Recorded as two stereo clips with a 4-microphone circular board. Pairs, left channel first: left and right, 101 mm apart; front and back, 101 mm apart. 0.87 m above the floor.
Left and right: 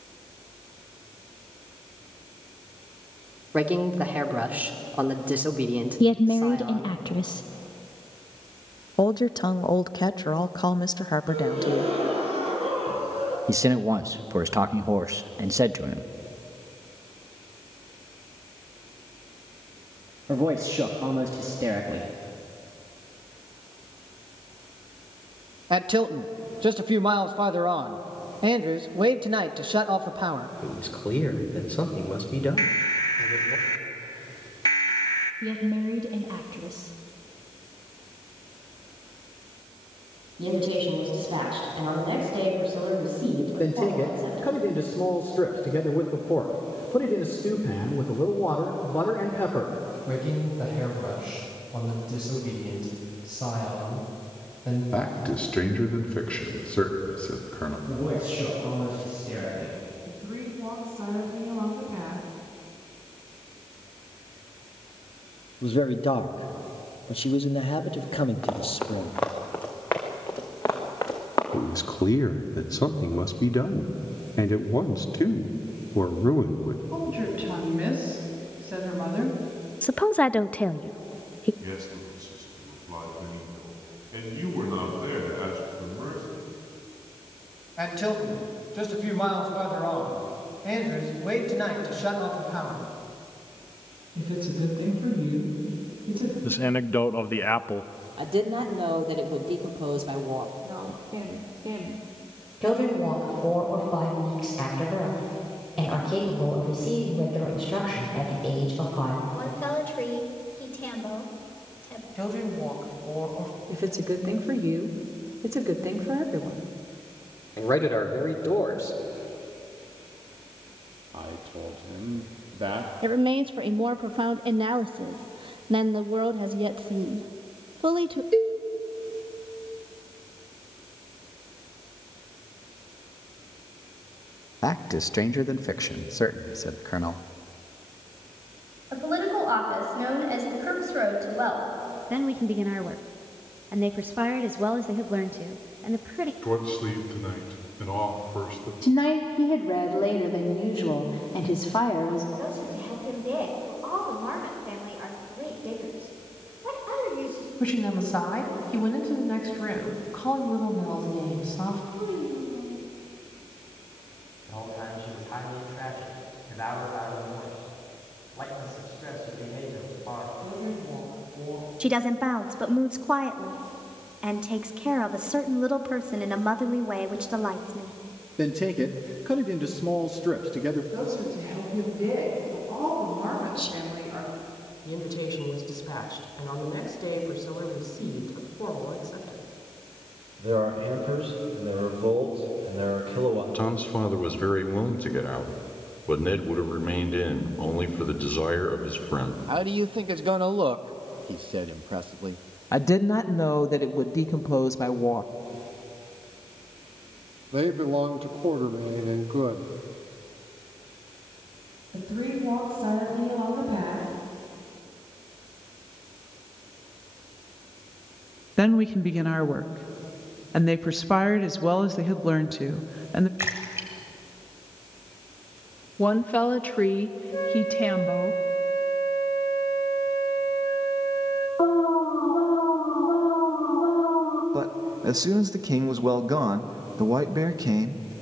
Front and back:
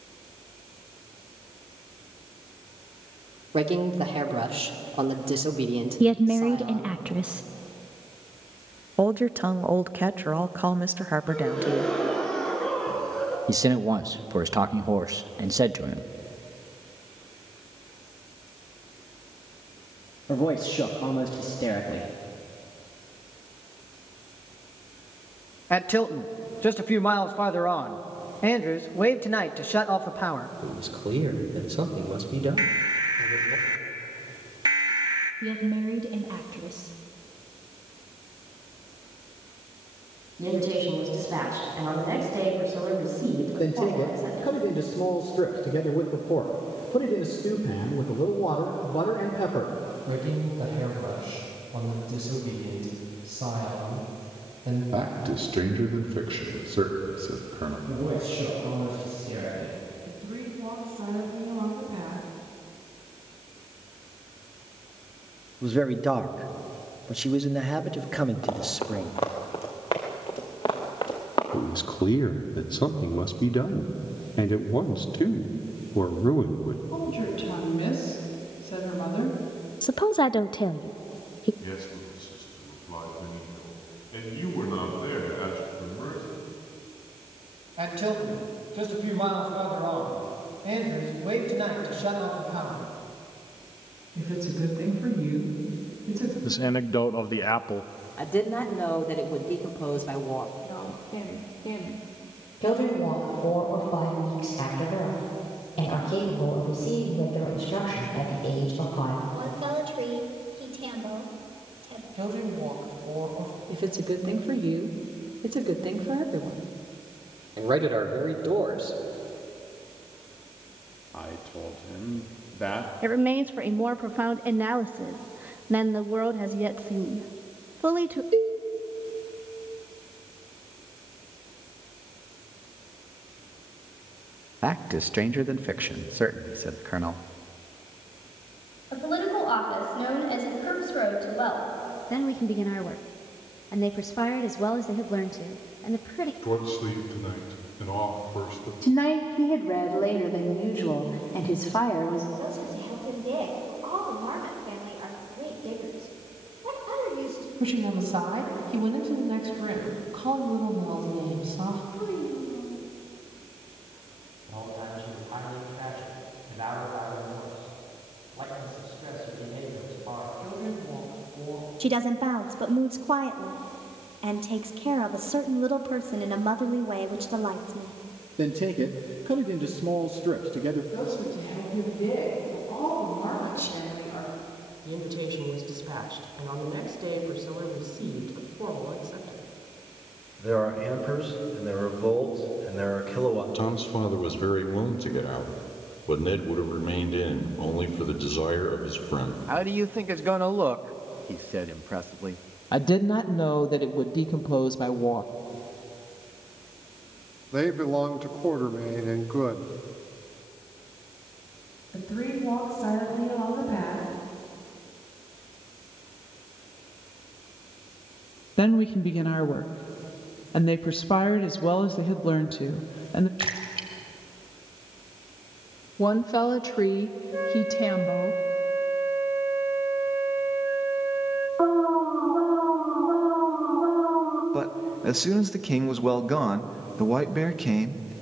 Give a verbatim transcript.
breaking the hairbrush on the disobedient He had married Scion. an actress. Hold your tongue, old catch, or I'll call Mister Harper down to you. He sent at once for his talking horse and said to him. Her voice shook almost hysterically. At Tilton, just a few miles farther on, Andrews waved tonight to shut off the power. It was clear that something must be done. He had married an actress. The invitation was dispatched, and on the next day Priscilla received... Then take it, cut it into small strips together with the fork. Put it in a stew pan with a little water, butter, and pepper. Breaking the hairbrush on the disobedient Scion. Then fact is stranger than fiction, certainly, said the Colonel. The voice shook almost hysterically. The three walked silently along the path. It was very dark, but she was in the habit of coming to the spring. It was clear that something must be done, and at once, too, or ruin would... Hold your tongue, miss, said her mother. Suppose I don't tell you. He... Yes, little sister, replied Benito, and you were not there to ask for mercy. At Tilton, just a few miles farther on, Andrews waved tonight to shut off the power. If it's a good thing for you, it's a... This anecdote of the apple. I did not know that it would be proposed I walk. No, him, him. Children walk four or five weeks after birth and are capable of receiving regular instruction at the age of five. One fell a tree, he tambo. Children walk four or... If it's a good thing for you, it's a good thing for everyone. And right at our very doors. I told him that... It remains for a more profound analysis than the world has yet seen. Fully to... Fact is stranger than fiction, certainly, said the Colonel. A political office known as the Kirk's Road to Wealth. Then we can begin our work. And they perspired as well as they have learned to, and the pretty... Go to sleep tonight, and off first of... Tonight he had read later than usual, and his fire was... Joseph has been dead. All the Marmot family are great diggers. What other use is... Pushing them aside, he went into the next room, calling little Nell's name softly. The whole time she was highly tragic, devoured by remorse. Lightness of stress or behavior was far. She doesn't bounce, but moves quietly, and takes care of a certain little person in a motherly way which delights me. Then take it, cut it into small strips together. Those are to help him dig. All the Marmot family are... The invitation was dispatched, and on the next day Priscilla received a formal acceptance. There are amperes, and there are volts, and there are kilowatts. Tom's father was very willing to get out, but Ned would have remained in, only for the desire of his friend. How do you think it's going to look? He said impressively. I did not know that it would decompose by water. They belong to Quartermain and Good. The three walked silently along the path. Then we can begin our work. And they perspired as well as they had learned to. And the... One fell a tree, he tambo. But as soon as the king was well gone, the white bear came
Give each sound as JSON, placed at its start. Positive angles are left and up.
{"t": 3.5, "sound": "a man speaking", "azimuth_deg": -165, "distance_m": 2.0}
{"t": 6.0, "sound": "a woman speaking", "azimuth_deg": 105, "distance_m": 0.6}
{"t": 9.0, "sound": "a woman speaking", "azimuth_deg": 115, "distance_m": 0.6}
{"t": 11.3, "sound": "a gasp", "azimuth_deg": -80, "distance_m": 4.5}
{"t": 13.5, "sound": "a man speaking", "azimuth_deg": -140, "distance_m": 0.8}
{"t": 20.3, "sound": "a man speaking", "azimuth_deg": -40, "distance_m": 1.8}
{"t": 25.7, "sound": "a man speaking", "azimuth_deg": -70, "distance_m": 1.1}
{"t": 30.6, "sound": "a man speaking", "azimuth_deg": 165, "distance_m": 3.0}
{"t": 32.6, "sound": "an alarm", "azimuth_deg": 135, "distance_m": 1.5}
{"t": 35.4, "sound": "a woman speaking", "azimuth_deg": -135, "distance_m": 1.5}
{"t": 40.4, "sound": "a woman speaking", "azimuth_deg": -120, "distance_m": 8.0}
{"t": 43.6, "sound": "a man speaking", "azimuth_deg": 20, "distance_m": 2.0}
{"t": 50.1, "sound": "a man speaking", "azimuth_deg": -175, "distance_m": 5.0}
{"t": 54.9, "sound": "a man speaking", "azimuth_deg": 165, "distance_m": 2.5}
{"t": 57.9, "sound": "a man speaking", "azimuth_deg": -165, "distance_m": 8.0}
{"t": 60.0, "sound": "a woman speaking", "azimuth_deg": -155, "distance_m": 7.0}
{"t": 65.6, "sound": "a man speaking", "azimuth_deg": 95, "distance_m": 1.4}
{"t": 68.4, "sound": "running footsteps", "azimuth_deg": 0, "distance_m": 3.0}
{"t": 71.5, "sound": "a man speaking", "azimuth_deg": 40, "distance_m": 1.6}
{"t": 76.9, "sound": "a woman speaking", "azimuth_deg": -20, "distance_m": 6.5}
{"t": 79.8, "sound": "a woman speaking", "azimuth_deg": 20, "distance_m": 0.6}
{"t": 81.6, "sound": "a man speaking", "azimuth_deg": -40, "distance_m": 7.5}
{"t": 87.8, "sound": "a man speaking", "azimuth_deg": 180, "distance_m": 6.5}
{"t": 94.2, "sound": "a woman speaking", "azimuth_deg": -120, "distance_m": 8.0}
{"t": 96.4, "sound": "a man speaking", "azimuth_deg": 30, "distance_m": 0.6}
{"t": 98.2, "sound": "a woman speaking", "azimuth_deg": -70, "distance_m": 2.5}
{"t": 100.6, "sound": "a woman speaking", "azimuth_deg": -40, "distance_m": 2.5}
{"t": 102.6, "sound": "a woman speaking", "azimuth_deg": 0, "distance_m": 4.0}
{"t": 109.3, "sound": "a woman speaking", "azimuth_deg": 160, "distance_m": 4.5}
{"t": 112.2, "sound": "a woman speaking", "azimuth_deg": 175, "distance_m": 5.5}
{"t": 113.7, "sound": "a woman speaking", "azimuth_deg": -150, "distance_m": 2.0}
{"t": 117.6, "sound": "a man speaking", "azimuth_deg": 150, "distance_m": 2.5}
{"t": 121.1, "sound": "a man speaking", "azimuth_deg": -80, "distance_m": 1.7}
{"t": 123.0, "sound": "a woman speaking", "azimuth_deg": -110, "distance_m": 0.9}
{"t": 128.3, "sound": "a cowbell", "azimuth_deg": 180, "distance_m": 3.0}
{"t": 134.6, "sound": "a man speaking", "azimuth_deg": 120, "distance_m": 0.8}
{"t": 138.9, "sound": "a woman speaking", "azimuth_deg": -30, "distance_m": 5.5}
{"t": 142.1, "sound": "a woman speaking", "azimuth_deg": -30, "distance_m": 1.0}
{"t": 146.4, "sound": "a man speaking", "azimuth_deg": 10, "distance_m": 3.0}
{"t": 148.8, "sound": "a woman speaking", "azimuth_deg": 40, "distance_m": 1.9}
{"t": 152.4, "sound": "a woman speaking", "azimuth_deg": -165, "distance_m": 4.0}
{"t": 157.6, "sound": "a woman speaking", "azimuth_deg": 165, "distance_m": 5.0}
{"t": 161.9, "sound": "a child speaking", "azimuth_deg": -60, "distance_m": 6.0}
{"t": 164.5, "sound": "a man speaking", "azimuth_deg": 165, "distance_m": 6.0}
{"t": 170.4, "sound": "a woman speaking", "azimuth_deg": -115, "distance_m": 6.5}
{"t": 171.8, "sound": "a woman speaking", "azimuth_deg": -170, "distance_m": 1.5}
{"t": 178.4, "sound": "a man speaking", "azimuth_deg": -175, "distance_m": 1.2}
{"t": 180.9, "sound": "a woman speaking", "azimuth_deg": -30, "distance_m": 10.0}
{"t": 183.6, "sound": "whispering", "azimuth_deg": 65, "distance_m": 2.5}
{"t": 184.8, "sound": "a woman speaking", "azimuth_deg": 140, "distance_m": 3.5}
{"t": 190.4, "sound": "a man speaking", "azimuth_deg": -90, "distance_m": 3.5}
{"t": 193.5, "sound": "a man speaking", "azimuth_deg": 15, "distance_m": 1.9}
{"t": 199.5, "sound": "a man speaking", "azimuth_deg": -110, "distance_m": 0.7}
{"t": 202.7, "sound": "a woman speaking", "azimuth_deg": 35, "distance_m": 0.8}
{"t": 207.5, "sound": "a man speaking", "azimuth_deg": -90, "distance_m": 1.2}
{"t": 211.9, "sound": "a woman speaking", "azimuth_deg": -60, "distance_m": 4.5}
{"t": 218.6, "sound": "a woman speaking", "azimuth_deg": 0, "distance_m": 0.7}
{"t": 223.4, "sound": "a splash", "azimuth_deg": -155, "distance_m": 1.9}
{"t": 226.0, "sound": "a woman speaking", "azimuth_deg": 25, "distance_m": 1.1}
{"t": 227.3, "sound": "a flute", "azimuth_deg": 120, "distance_m": 1.4}
{"t": 231.6, "sound": "an alarm", "azimuth_deg": 95, "distance_m": 1.3}
{"t": 234.5, "sound": "a man speaking", "azimuth_deg": -95, "distance_m": 1.1}